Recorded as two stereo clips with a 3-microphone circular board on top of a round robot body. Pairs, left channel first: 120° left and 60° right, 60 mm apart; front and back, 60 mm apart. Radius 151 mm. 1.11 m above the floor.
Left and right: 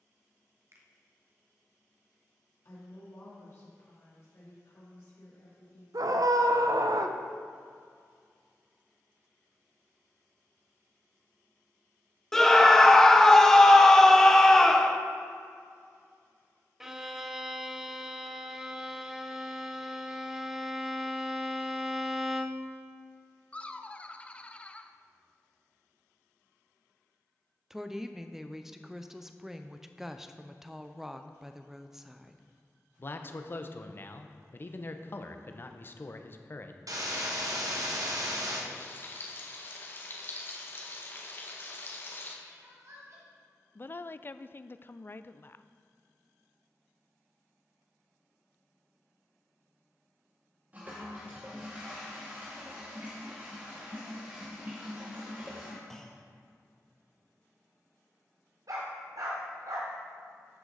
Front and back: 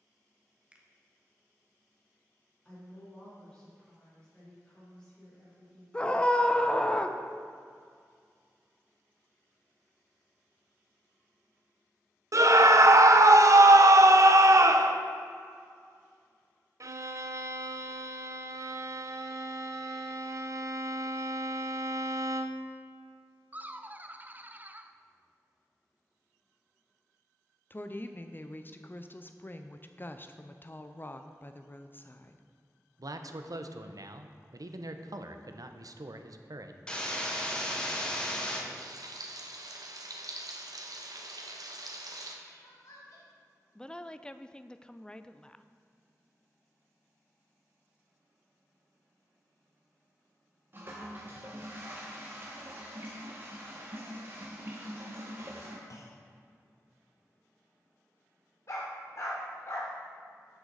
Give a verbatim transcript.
I'm no longer surprised that he comes here every evening. Ah! Toward evening they reached a crystal spring which gushed from a tall rock by the roadside. Blacks were close to him now, but even their color could not restore his courage. But I like everything to come right at last.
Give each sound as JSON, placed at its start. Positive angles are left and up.
{"t": 0.7, "sound": "a finger snap", "azimuth_deg": -105, "distance_m": 1.3}
{"t": 2.6, "sound": "a woman speaking", "azimuth_deg": 80, "distance_m": 4.0}
{"t": 5.9, "sound": "a scream", "azimuth_deg": -70, "distance_m": 0.7}
{"t": 12.3, "sound": "a scream", "azimuth_deg": -160, "distance_m": 1.0}
{"t": 16.8, "sound": "a violin", "azimuth_deg": -145, "distance_m": 0.6}
{"t": 23.5, "sound": "laughter", "azimuth_deg": 165, "distance_m": 0.7}
{"t": 27.7, "sound": "a woman speaking", "azimuth_deg": 20, "distance_m": 0.7}
{"t": 33.0, "sound": "a man speaking", "azimuth_deg": 170, "distance_m": 0.7}
{"t": 36.9, "sound": "a hiss", "azimuth_deg": -70, "distance_m": 1.8}
{"t": 38.7, "sound": "frying", "azimuth_deg": 175, "distance_m": 1.2}
{"t": 42.5, "sound": "crying", "azimuth_deg": -25, "distance_m": 2.5}
{"t": 43.8, "sound": "a woman speaking", "azimuth_deg": 75, "distance_m": 0.5}
{"t": 50.7, "sound": "a toilet flushing", "azimuth_deg": -125, "distance_m": 0.7}
{"t": 55.9, "sound": "a clunk", "azimuth_deg": 40, "distance_m": 0.6}
{"t": 58.7, "sound": "a dog barking", "azimuth_deg": -35, "distance_m": 0.9}